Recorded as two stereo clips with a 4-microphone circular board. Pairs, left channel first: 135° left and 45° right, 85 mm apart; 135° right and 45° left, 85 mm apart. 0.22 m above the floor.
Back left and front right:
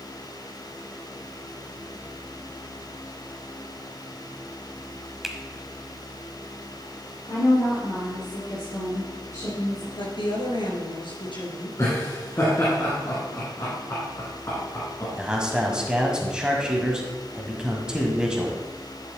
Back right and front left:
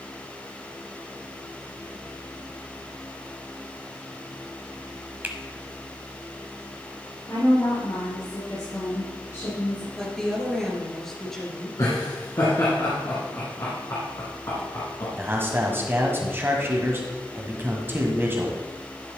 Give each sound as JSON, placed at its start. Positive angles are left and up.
{"t": 5.2, "sound": "a finger snap", "azimuth_deg": 35, "distance_m": 1.1}
{"t": 7.3, "sound": "a woman speaking", "azimuth_deg": 180, "distance_m": 5.0}
{"t": 10.0, "sound": "a woman speaking", "azimuth_deg": 140, "distance_m": 3.0}
{"t": 11.8, "sound": "laughter", "azimuth_deg": -175, "distance_m": 2.0}
{"t": 15.2, "sound": "a man speaking", "azimuth_deg": 25, "distance_m": 1.7}